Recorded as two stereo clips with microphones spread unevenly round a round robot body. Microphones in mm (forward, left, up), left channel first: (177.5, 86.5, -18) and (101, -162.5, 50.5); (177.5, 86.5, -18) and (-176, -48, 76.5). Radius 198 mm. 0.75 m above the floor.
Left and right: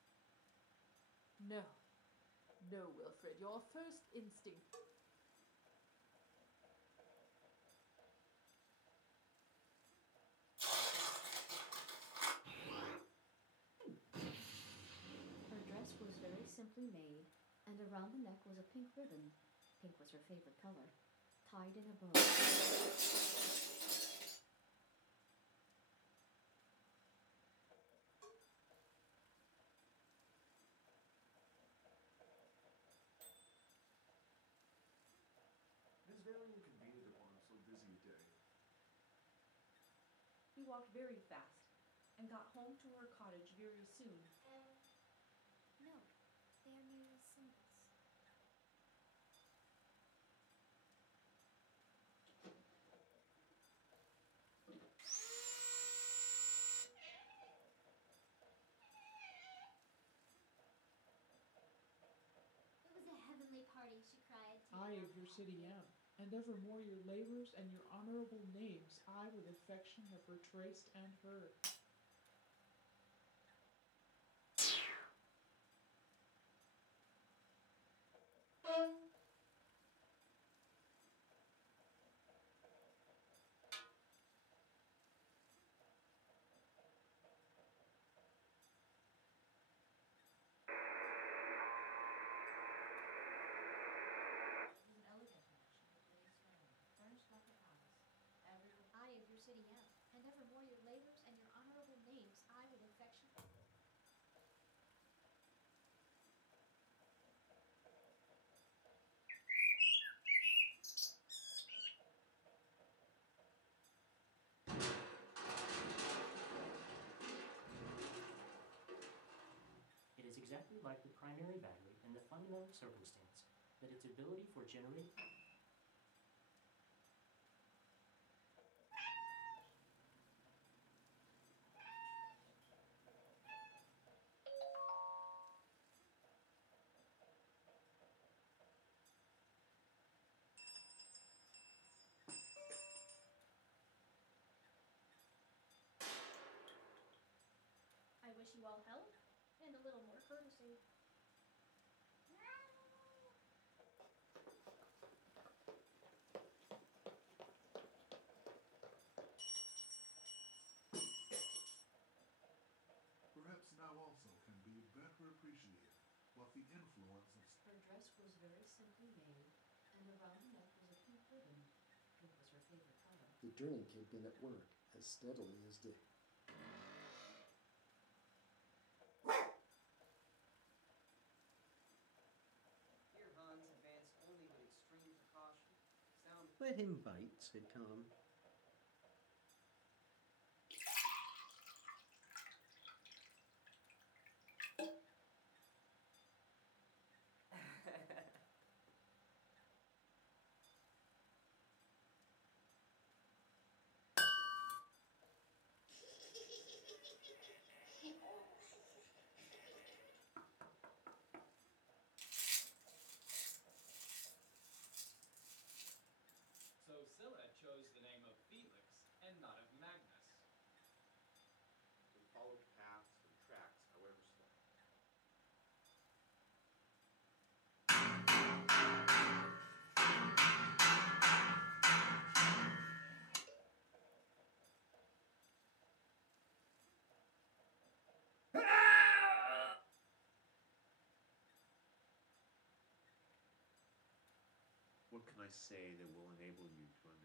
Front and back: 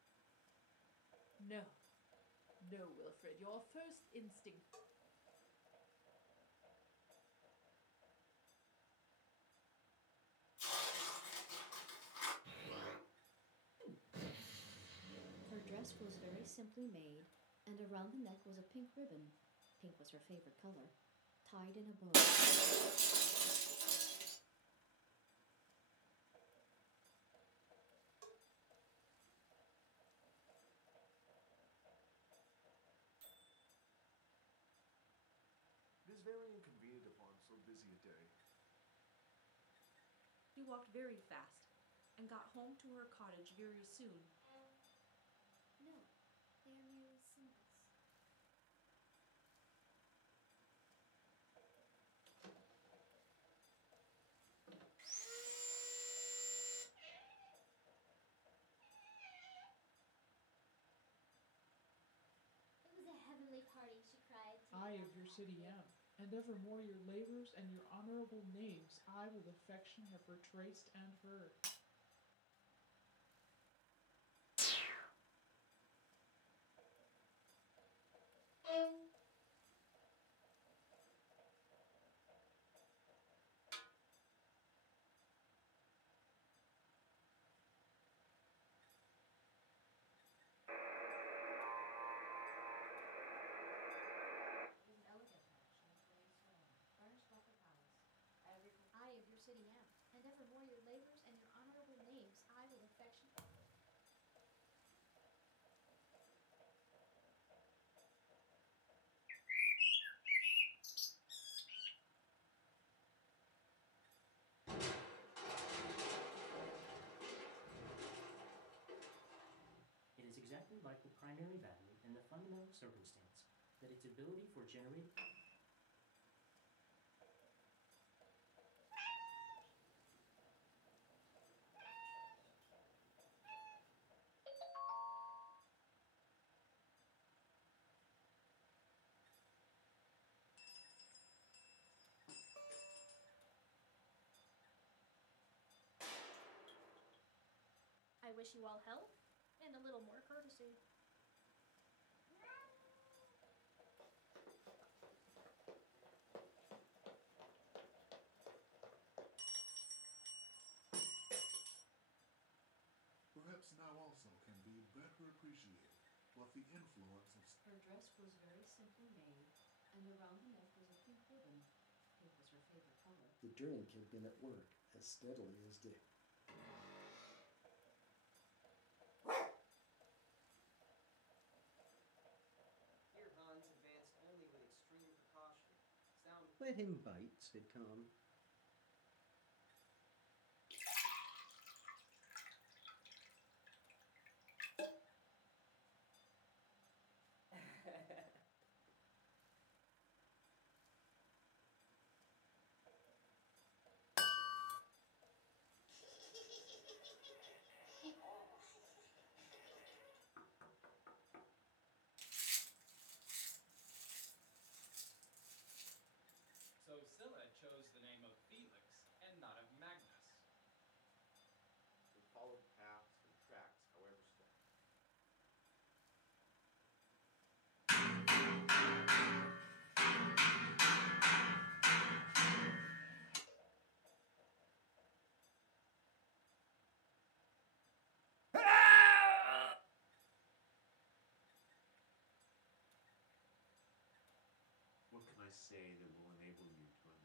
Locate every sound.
1.4 s a woman speaking: 40° left, 0.6 m
4.7 s a bell: 65° right, 2.5 m
10.6 s tearing paper: 40° right, 1.8 m
12.4 s an explosion: 95° right, 2 m
15.5 s a woman speaking: 120° left, 0.6 m
22.1 s breaking glass: 170° right, 1.2 m
28.2 s a bell: 150° right, 1.1 m
33.2 s a microwave: 105° right, 1.2 m
36.0 s a man speaking: 150° right, 0.9 m
40.6 s a woman speaking: 145° left, 0.8 m
44.4 s a violin: 100° right, 2 m
45.8 s a woman speaking: 95° right, 1.0 m
52.3 s a drawer: 145° left, 1.4 m
55.0 s sawing: 80° right, 1.2 m
57.0 s a squeak: 100° right, 0.9 m
62.8 s a woman speaking: 80° right, 2 m
64.7 s a woman speaking: 60° left, 0.5 m
71.6 s breaking glass: 115° right, 1.6 m
74.6 s a whoosh: 60° left, 1.3 m
78.6 s a violin: 20° right, 1.4 m
83.7 s a snare drum: 130° right, 2 m
90.7 s a buzzer: 95° right, 0.7 m
94.8 s a woman speaking: 60° right, 3 m
98.9 s a woman speaking: 100° right, 1.1 m
103.4 s a thud: 150° right, 0.7 m
109.3 s a bird: 20° left, 0.7 m
114.7 s crushing: 70° right, 2.5 m
120.2 s a man speaking: 90° right, 1.3 m
125.2 s a piano: 145° left, 1.3 m
128.9 s a cat meowing: 135° right, 2.5 m
134.5 s a ringtone: 75° right, 2.5 m
140.6 s a bell: 25° right, 0.7 m
142.6 s a guitar: 170° left, 0.9 m
146.0 s a gunshot: 65° right, 1.5 m
148.2 s a woman speaking: 155° left, 0.9 m
152.3 s a cat meowing: 60° right, 1.1 m
154.0 s running footsteps: 115° right, 2.5 m; by 159.3 s 20° left, 1.9 m
159.4 s a bell: 140° left, 1.3 m
163.3 s a man speaking: 110° left, 0.9 m
167.6 s a woman speaking: 135° right, 3 m
173.4 s a man speaking: 50° left, 0.8 m
176.5 s a cupboard door: 60° right, 2.5 m
179.2 s a dog barking: 65° right, 1.0 m
183.1 s a man speaking: 115° right, 1.7 m
186.6 s a man speaking: 90° right, 0.5 m
190.7 s a splash: 60° left, 1.0 m
197.5 s laughter: 75° right, 0.9 m
204.2 s a chime: 50° left, 0.7 m
205.9 s laughter: 15° left, 1.8 m
210.4 s knocking: 45° right, 0.9 m
212.2 s chewing: 105° right, 1.7 m
216.8 s a man speaking: 155° right, 2 m
222.1 s a man speaking: 60° right, 2 m
227.9 s hammering: 5° right, 1.6 m
233.5 s a cowbell: 50° right, 1.1 m
238.5 s a scream: 160° right, 0.7 m
245.1 s a man speaking: 5° right, 1.3 m